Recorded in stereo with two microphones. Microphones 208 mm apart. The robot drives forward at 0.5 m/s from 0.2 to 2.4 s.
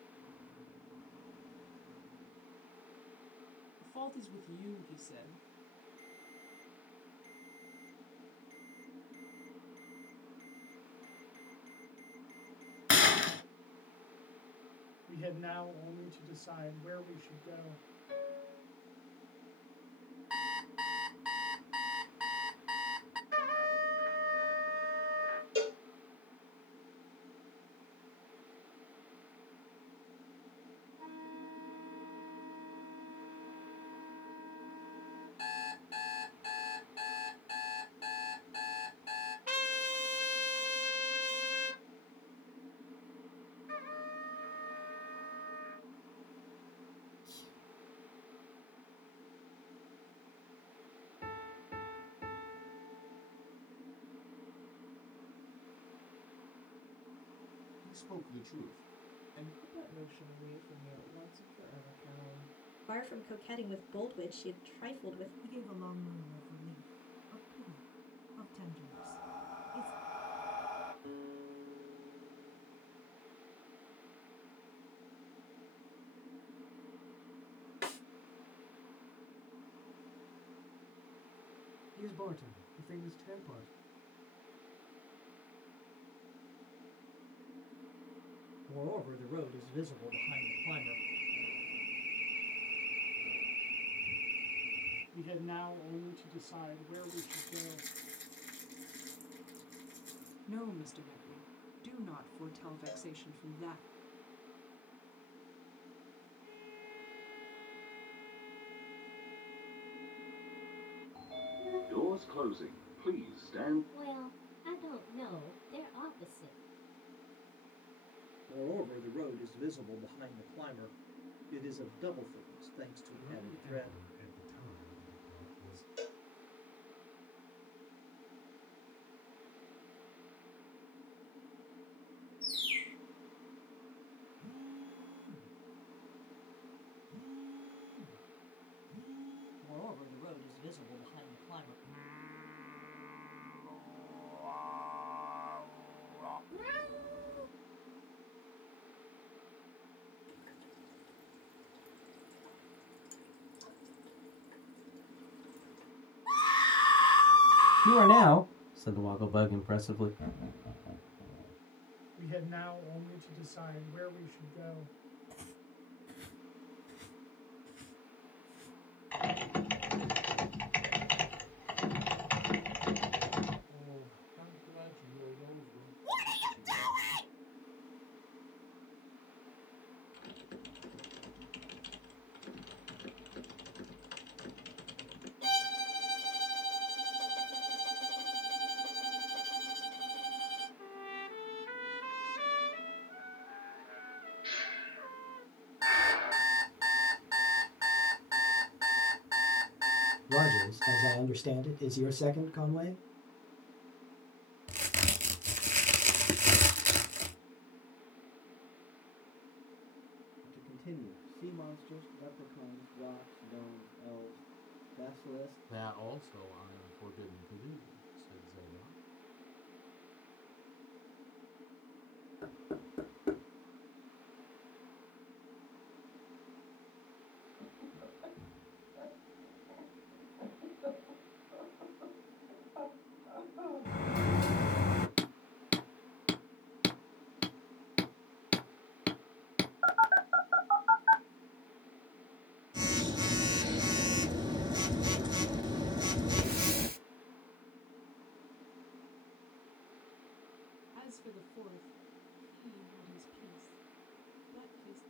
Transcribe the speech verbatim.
The fault is with you, he said. We had now only to decide where we should go. Spoke the truth. And put that notion away from me at once and forever, Caroline. Far from coquetting with Boldwitch, she had trifled with... He gave a long murmur of relief, of pity, of tenderness. It's... He is Barton, the famous Tampart. Moreover, the road is visible behind the climber. We had now only to decide where we should go. No, Mister Henry, do not foretell vexation from that. Doors closing. Please stand. Well, I don't know. They're opposite. Moreover, the road is visible behind the climber. It is of double thickness, thanks to added thread. At the time, was... Moreover, the road is visible behind the climber. You are now, said the Wogglebug impressively. We had now only to decide where we should go. Oh, I'm glad you rolled over. What are you doing? Rogers, as I understand it, is your second, Conway? To continue, sea monsters, leprechauns, rocks, gnomes, elves, basilisks. That also I am forbidden to do, said Zayda. As for the fourth, he had his peace. That peace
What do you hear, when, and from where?
3.8 s a woman speaking: 35° left (ahead or behind), 1.7 m
6.0 s a ringtone: 75° right (ahead or behind), 4 m
12.9 s a gunshot: 65° left (ahead or behind), 0.6 m
15.1 s a man speaking: 20° left (ahead or behind), 2 m
18.1 s a piano: 60° right (ahead or behind), 2.5 m
20.3 s an alarm clock: 5° right (ahead or behind), 0.5 m
23.3 s a trumpet: 50° right (ahead or behind), 1.1 m
25.6 s a cowbell: 75° right (ahead or behind), 2.5 m
31.0 s a flute: 20° right (ahead or behind), 0.7 m
35.4 s an alarm clock: 30° left (ahead or behind), 1.3 m
39.5 s a trumpet: 40° right (ahead or behind), 1.7 m
43.7 s a trumpet: 60° right (ahead or behind), 3.5 m
47.2 s whispering: 20° left (ahead or behind), 1.0 m
51.2 s a piano: 45° right (ahead or behind), 0.6 m
57.8 s a man speaking: 20° left (ahead or behind), 1.4 m
59.6 s a woman speaking: 40° right (ahead or behind), 1.9 m
62.9 s a woman speaking: 30° left (ahead or behind), 2 m
65.4 s a woman speaking: 10° right (ahead or behind), 1.3 m
68.9 s breathing: 20° left (ahead or behind), 2.5 m
71.0 s a guitar: 85° right, 3 m
77.8 s a snare drum: 50° right (ahead or behind), 2 m
82.0 s a man speaking: centre (ahead or behind), 1.0 m
88.7 s a man speaking: 35° right (ahead or behind), 1.2 m
90.1 s an alarm: 55° right (ahead or behind), 3.5 m
95.1 s a man speaking: 25° left (ahead or behind), 1.8 m
96.9 s crumpling: 65° right (ahead or behind), 3 m
100.5 s a woman speaking: centre (ahead or behind), 1.7 m
102.9 s a cowbell: 85° left, 0.7 m
106.4 s a violin: 50° right (ahead or behind), 2.5 m
111.2 s a sliding door: 65° right (ahead or behind), 1.1 m
113.9 s a woman speaking: 30° left (ahead or behind), 1.5 m
118.5 s a man speaking: 60° right (ahead or behind), 3 m
123.2 s a man speaking: 35° left (ahead or behind), 3 m
126.0 s a cowbell: 65° right (ahead or behind), 1.3 m
132.4 s a bird: 25° left (ahead or behind), 2.5 m
134.4 s a phone buzzing: 65° right (ahead or behind), 3.5 m
139.6 s a man speaking: 30° left (ahead or behind), 1.5 m
141.8 s singing: 10° right (ahead or behind), 0.7 m
146.5 s a cat meowing: 75° right (ahead or behind), 3.5 m
150.3 s a running tap: 25° left (ahead or behind), 1.7 m
156.3 s a scream: 20° left (ahead or behind), 1.7 m
157.8 s a man speaking: 20° left (ahead or behind), 1.1 m
160.2 s laughter: 45° left (ahead or behind), 2.5 m
162.2 s a man speaking: 15° left (ahead or behind), 3 m
165.3 s footsteps: 30° right (ahead or behind), 0.5 m; by 168.8 s 70° right (ahead or behind), 2.5 m
169.1 s typing on a keyboard: 10° left (ahead or behind), 0.8 m
173.7 s a man speaking: 65° right (ahead or behind), 3 m
176.1 s a shout: 15° right (ahead or behind), 1.0 m
180.1 s typing on a keyboard: 50° left (ahead or behind), 0.6 m
185.4 s a violin: 80° right, 2 m
190.8 s a trumpet: 30° right (ahead or behind), 2 m
194.4 s breathing: 25° right (ahead or behind), 2.0 m
195.8 s an alarm clock: 15° right (ahead or behind), 0.9 m
200.3 s a man speaking: 20° left (ahead or behind), 1.8 m
204.7 s a crack: 40° right (ahead or behind), 0.6 m
210.4 s a man speaking: 50° left (ahead or behind), 2 m
215.7 s a man speaking: 15° left (ahead or behind), 1.0 m
222.4 s knocking: 25° left (ahead or behind), 2 m
227.6 s laughter: 20° right (ahead or behind), 1.3 m
233.8 s a sliding door: 50° left (ahead or behind), 0.7 m
235.2 s hammering: 5° left (ahead or behind), 0.6 m
239.8 s a phone buzzing: 20° right (ahead or behind), 0.8 m
246.4 s a hiss: 45° right (ahead or behind), 0.6 m
250.9 s a woman speaking: 30° right (ahead or behind), 1.1 m